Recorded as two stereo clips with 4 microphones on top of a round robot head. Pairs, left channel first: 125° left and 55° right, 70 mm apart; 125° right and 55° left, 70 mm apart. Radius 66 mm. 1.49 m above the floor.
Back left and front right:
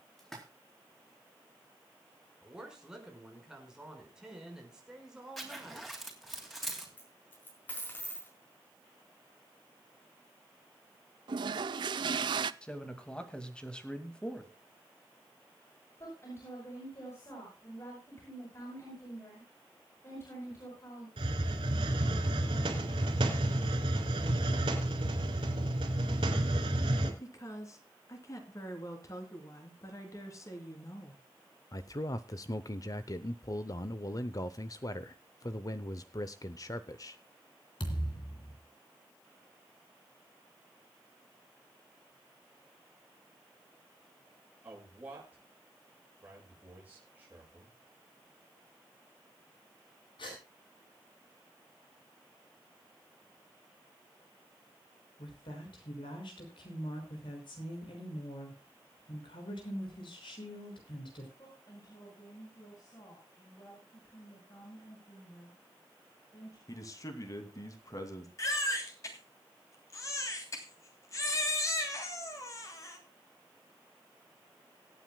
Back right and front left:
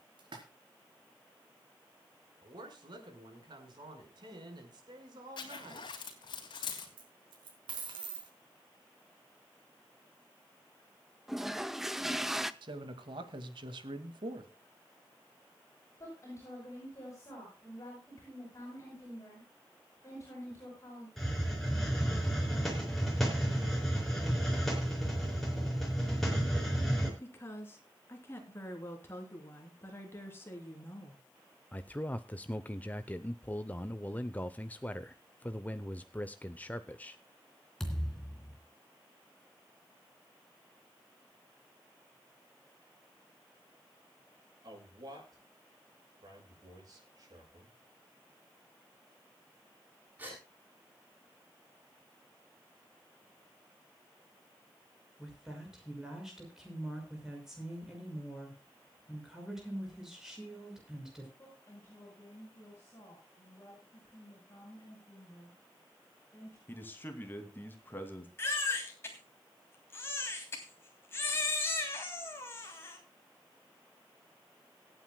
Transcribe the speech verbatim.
The worst looking one comes on at ten and stays all night. Seven o'clock has just ridden forth. Cook until a grain feels soft and wrap between the thumb and finger, then turn into a column. Because I can't very well tell you why, but I dare say you know. I threw off the smoking jacket and pulled on a woolen golfing sweater, for the wind was brisk and sharpish. A what? Cried the voice sharply. With that he lashed at King Mark without saying any more, and covered him with his shield and defended until a grain feels soft and right between the thumb and finger. Then he distributed these presents.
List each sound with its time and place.
0.2 s a splash: 40° left, 4.5 m
2.4 s a woman speaking: 30° left, 5 m
5.4 s a zipper: 145° right, 3 m
7.0 s a dropped coin: 60° left, 4.5 m
11.3 s a toilet flushing: 35° right, 0.6 m
12.6 s a man speaking: 50° left, 2 m
16.0 s a woman speaking: straight behind, 8.5 m
21.2 s a hiss: 40° right, 3.5 m
27.2 s a woman speaking: 175° left, 3.5 m
31.7 s a man speaking: 165° left, 0.7 m
37.8 s a thud: 150° left, 3 m
44.6 s a man speaking: 15° left, 7.5 m
50.2 s a gasp: 125° left, 8 m
55.2 s a woman speaking: 135° left, 6 m
61.4 s a woman speaking: 170° left, 6.5 m
66.7 s a man speaking: 170° left, 2.5 m
68.4 s a baby crying: 175° left, 3 m